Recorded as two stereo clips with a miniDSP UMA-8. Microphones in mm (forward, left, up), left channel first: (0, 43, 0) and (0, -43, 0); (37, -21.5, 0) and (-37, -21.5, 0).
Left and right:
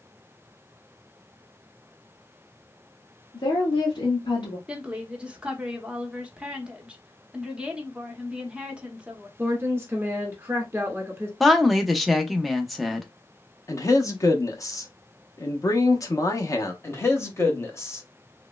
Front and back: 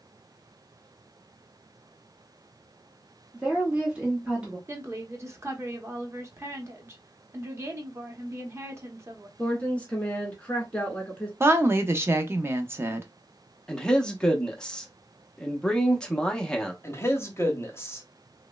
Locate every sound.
3.3 s a woman speaking: 110° left, 1.2 m
4.7 s a woman speaking: 160° right, 0.8 m
9.4 s a woman speaking: 55° right, 1.1 m
11.4 s a woman speaking: straight behind, 0.6 m
13.7 s a man speaking: 75° left, 0.7 m
16.8 s a man speaking: 45° left, 0.9 m